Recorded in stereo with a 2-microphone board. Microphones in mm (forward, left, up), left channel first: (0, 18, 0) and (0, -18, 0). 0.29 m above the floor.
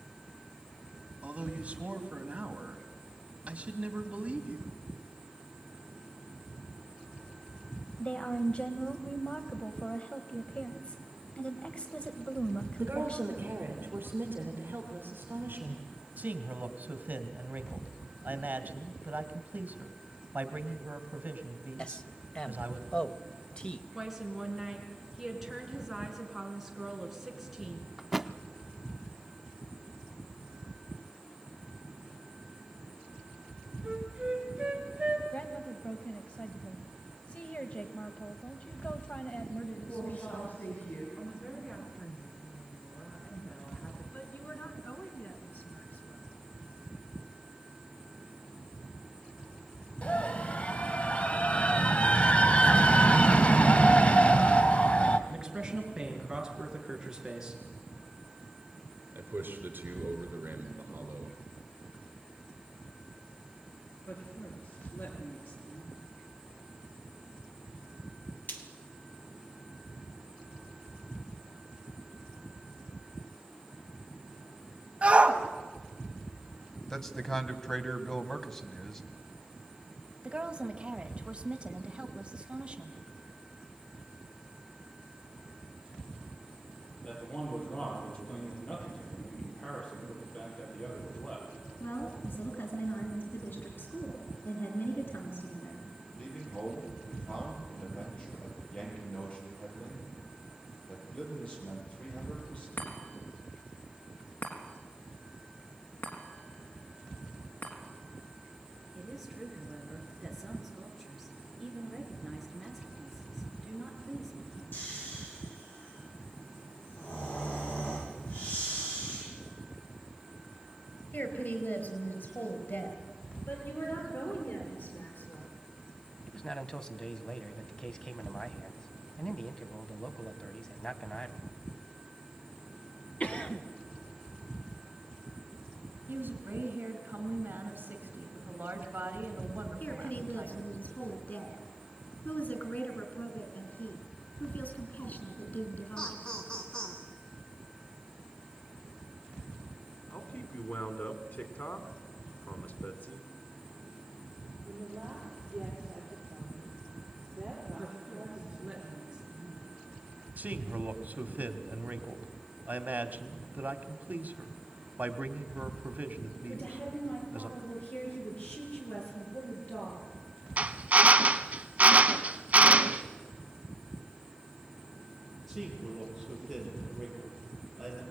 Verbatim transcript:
Although you swore for an hour, I should never believe you. They are in general remarkable for a healthy appearance, and an exquisite bloom of The girls in the carriage were smitten at the helpless astonishment. Seeing her look so thin and wrinkled, I imagined that I can please her by bringing her a provision of these. S M O T. Twice in one night, he had turned his eyes upon this girl of sixteen. Grandmother broke in excitedly. See here, Jake Marple, don't you go trying to add murder to this research. I'll say to you, on the very afternoon, I know I have it, but you are not going yet, Miss Maxwell. An expression of pain crossed Bertha Kircher's face. I pushed the two over the rim in the hollow. But first, let me explain. That's the kind of traitor Bill Murkison is. The girls in the carriage were smitten into helpless astonishment. That the one was wrong, which claims nothing to him in comparison with the fact that the other was left. Well, his little cousin and I went to the district school and had many good times together. Leaving home, we found an adventure at the Yankee Notion peddling that goodness meant three hundred percent. It is true, however, that some sculptures, even recognized masterpieces, do not please me. Here Pity lives in his whole death. But you were not going yet, Miss Maxwell. It was not until some days later that the case came into my hands, and in the interval, the local authorities had not been idle. He was a gray-haired, comely man of sixty, with a large body and a wonderful Here Pity lives in his whole death. Who is a greater reprobate than he, who feels compassion at the doom divine? I'll keep you wound up, TikTok, promised Betsy. When the last yes had to come, that let me. Seeing her look so thin and wrinkled, I imagine that I can please her by bringing her a provision of meat. Would to heaven my father were here, he would shoot you as he would a dog. Seeing her look so thin and wrinkled, I imagine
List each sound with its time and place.
1.2 s a man speaking: 40° right (ahead or behind), 2.5 m
8.0 s a woman speaking: 35° left (ahead or behind), 1.2 m
12.8 s a woman speaking: 65° right (ahead or behind), 3.5 m
16.2 s a man speaking: 55° right (ahead or behind), 1.9 m
21.8 s a man speaking: 30° left (ahead or behind), 1.0 m
23.9 s a woman speaking: 5° right (ahead or behind), 4 m
28.0 s a thud: 5° right (ahead or behind), 0.6 m
33.8 s a flute: 25° right (ahead or behind), 3.5 m
35.3 s a woman speaking: 40° left (ahead or behind), 1.3 m
39.9 s a woman speaking: 65° left (ahead or behind), 5 m
41.2 s a woman speaking: 20° left (ahead or behind), 5 m
44.1 s a woman speaking: 55° left (ahead or behind), 3 m
50.0 s a scream: 40° left (ahead or behind), 2 m
55.3 s a man speaking: 20° right (ahead or behind), 4.5 m
59.1 s a man speaking: 65° right (ahead or behind), 3.5 m
64.1 s a woman speaking: 75° left (ahead or behind), 4.5 m
68.5 s frying: 60° left (ahead or behind), 2 m
75.0 s a shout: 35° right (ahead or behind), 2 m
76.9 s a man speaking: 10° left (ahead or behind), 1.7 m
80.2 s a woman speaking: 30° right (ahead or behind), 1.9 m
87.0 s a man speaking: 30° left (ahead or behind), 9 m
91.8 s a woman speaking: 75° left (ahead or behind), 3.5 m
96.2 s a man speaking: 35° left (ahead or behind), 8.5 m
102.8 s a chime: 70° left (ahead or behind), 4 m
109.0 s a woman speaking: centre (ahead or behind), 5 m
114.7 s snoring: 60° left (ahead or behind), 9 m
121.1 s a woman speaking: 70° left (ahead or behind), 4 m
123.5 s a woman speaking: 80° left, 7.5 m
126.3 s a man speaking: 20° left (ahead or behind), 1.5 m
133.2 s a cough: 40° left (ahead or behind), 2 m
136.1 s a woman speaking: 65° right (ahead or behind), 3.5 m
139.8 s a woman speaking: 55° left (ahead or behind), 4 m
146.0 s laughter: 25° left (ahead or behind), 2 m
150.1 s a man speaking: 60° left (ahead or behind), 2.5 m
154.7 s a woman speaking: 20° right (ahead or behind), 7.5 m
157.8 s a woman speaking: 20° right (ahead or behind), 5 m
160.4 s a man speaking: 55° right (ahead or behind), 1.5 m
166.5 s a woman speaking: 50° left (ahead or behind), 7 m
170.6 s a drill: 45° right (ahead or behind), 1.0 m
175.5 s a man speaking: 5° left (ahead or behind), 8.5 m